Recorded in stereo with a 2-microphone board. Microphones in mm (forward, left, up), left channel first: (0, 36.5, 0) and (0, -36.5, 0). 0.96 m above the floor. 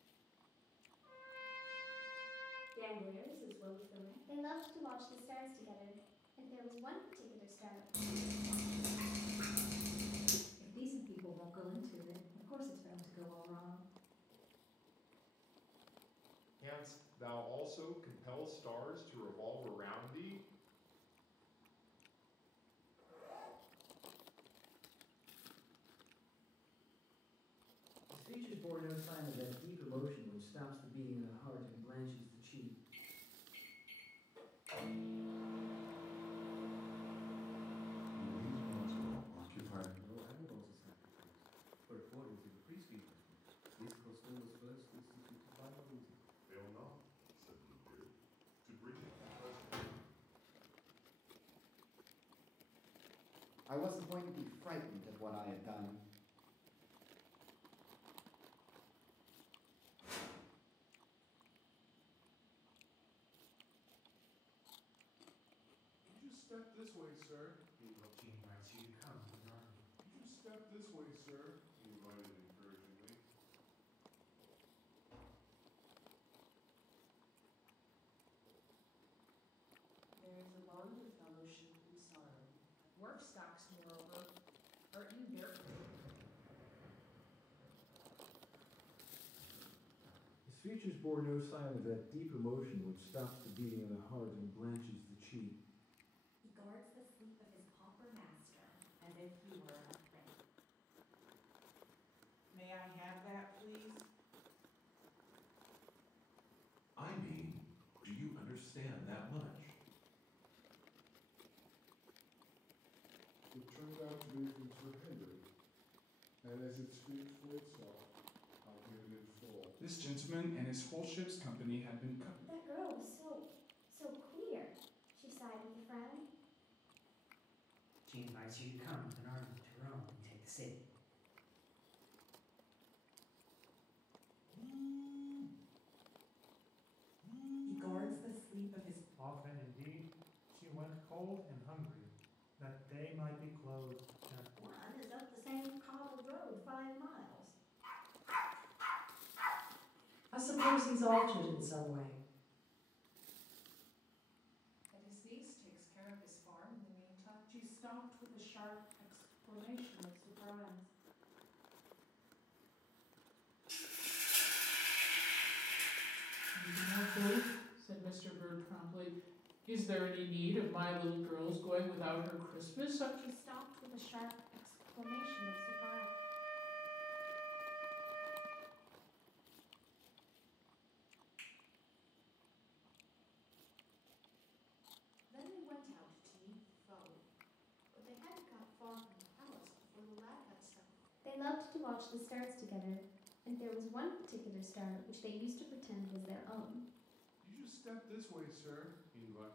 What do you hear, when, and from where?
1.0 s a trumpet: 35° right (ahead or behind), 1.1 m
2.8 s a woman speaking: 55° left (ahead or behind), 1.2 m
4.3 s a woman speaking: 35° right (ahead or behind), 1.1 m
7.9 s dripping: 35° right (ahead or behind), 0.6 m
10.6 s a woman speaking: 50° left (ahead or behind), 1.6 m
16.6 s a man speaking: 65° left (ahead or behind), 0.6 m
23.0 s a zipper: 20° right (ahead or behind), 0.9 m
28.1 s a man speaking: 65° left (ahead or behind), 1.0 m
32.9 s a microwave: 60° right (ahead or behind), 1.0 m
38.2 s a man speaking: 45° left (ahead or behind), 0.7 m
40.0 s a man speaking: 70° right (ahead or behind), 0.9 m
46.5 s a man speaking: 45° right (ahead or behind), 1.3 m
49.0 s a drawer: 30° right (ahead or behind), 0.6 m
53.7 s a man speaking: 25° right (ahead or behind), 0.5 m
60.0 s a whoosh: 20° left (ahead or behind), 1.1 m
66.1 s a man speaking: 60° right (ahead or behind), 1.1 m
68.1 s a man speaking: 40° left (ahead or behind), 1.5 m
70.0 s a man speaking: 30° right (ahead or behind), 0.8 m
75.1 s tapping: 35° left (ahead or behind), 1.6 m
80.2 s a woman speaking: 25° right (ahead or behind), 1.2 m
83.0 s a woman speaking: 70° left (ahead or behind), 0.6 m
85.6 s a crack: 45° right (ahead or behind), 0.5 m
90.5 s a man speaking: 35° left (ahead or behind), 0.5 m
96.4 s a woman speaking: 35° right (ahead or behind), 1.2 m
102.5 s a woman speaking: 70° left (ahead or behind), 1.3 m
107.0 s a man speaking: 65° left (ahead or behind), 1.0 m
113.5 s a man speaking: 35° left (ahead or behind), 1.7 m
119.8 s a man speaking: 5° right (ahead or behind), 0.5 m
122.4 s a woman speaking: 15° right (ahead or behind), 1.0 m
128.1 s a man speaking: 50° left (ahead or behind), 1.1 m
134.5 s a phone buzzing: 65° left (ahead or behind), 1.2 m
137.7 s a woman speaking: 45° right (ahead or behind), 1.1 m
139.2 s a man speaking: 20° right (ahead or behind), 0.5 m
144.6 s a woman speaking: 5° right (ahead or behind), 0.9 m
147.8 s a dog barking: 45° left (ahead or behind), 1.2 m
150.3 s a woman speaking: 25° right (ahead or behind), 1.2 m
154.9 s a woman speaking: 65° left (ahead or behind), 1.5 m
157.5 s a woman speaking: 35° left (ahead or behind), 1.7 m
163.7 s frying: 15° right (ahead or behind), 1.2 m
166.6 s a woman speaking: 35° right (ahead or behind), 0.7 m
173.2 s a woman speaking: 15° left (ahead or behind), 0.6 m
175.0 s a flute: 10° left (ahead or behind), 0.6 m
181.4 s a finger snap: 30° right (ahead or behind), 0.9 m
185.3 s a woman speaking: 15° right (ahead or behind), 1.2 m
191.2 s a woman speaking: 35° left (ahead or behind), 0.6 m
197.4 s a man speaking: 15° right (ahead or behind), 0.6 m